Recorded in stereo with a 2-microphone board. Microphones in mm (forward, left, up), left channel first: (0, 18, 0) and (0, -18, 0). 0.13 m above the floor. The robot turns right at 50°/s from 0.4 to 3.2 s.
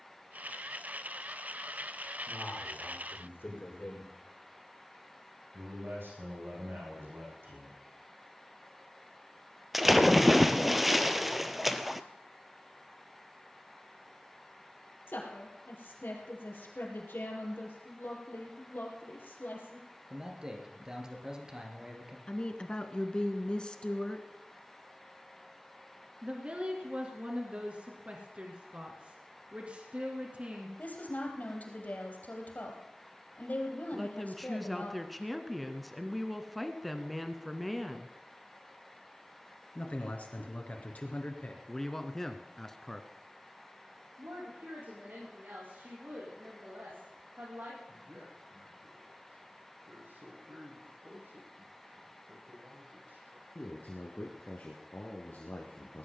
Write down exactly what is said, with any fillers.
I often think of him. No less than eleven hours left, Jim. Supper, I sniff as I spread the jam on those lovely, lovely slices. From that date down to the present time, Moira can... I mean, about your being Miss Stewart. The village was one of those sequestered spots, which still retained... This was not known to the Dales till the twelfth, and they would willingly let them choose out their champions, and we will fight them man for man. Nothing less than to look after two hundred pig. What do you want with him? Asked Carp. More of a Puritan than anything else, she would, nevertheless, have liked him. Yes, they're so very devoted. He had to know great pleasure all his life in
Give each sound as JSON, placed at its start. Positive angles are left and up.
{"t": 2.3, "sound": "a man speaking", "azimuth_deg": 20, "distance_m": 5.0}
{"t": 5.5, "sound": "a man speaking", "side_deg": -80, "distance_m": 7.5}
{"t": 9.7, "sound": "a splash", "side_deg": -5, "distance_m": 0.7}
{"t": 15.1, "sound": "a woman speaking", "side_deg": 70, "distance_m": 4.0}
{"t": 20.1, "sound": "a man speaking", "side_deg": -20, "distance_m": 3.0}
{"t": 22.3, "sound": "a woman speaking", "side_deg": 25, "distance_m": 1.4}
{"t": 26.2, "sound": "a woman speaking", "side_deg": -35, "distance_m": 2.0}
{"t": 30.8, "sound": "a woman speaking", "side_deg": 50, "distance_m": 3.5}
{"t": 33.9, "sound": "a woman speaking", "side_deg": 0, "distance_m": 1.1}
{"t": 39.8, "sound": "a man speaking", "side_deg": 40, "distance_m": 2.0}
{"t": 41.7, "sound": "a man speaking", "side_deg": 10, "distance_m": 1.2}
{"t": 44.2, "sound": "a woman speaking", "side_deg": -60, "distance_m": 9.0}
{"t": 47.9, "sound": "a man speaking", "side_deg": -65, "distance_m": 7.0}
{"t": 53.5, "sound": "a man speaking", "side_deg": 50, "distance_m": 2.0}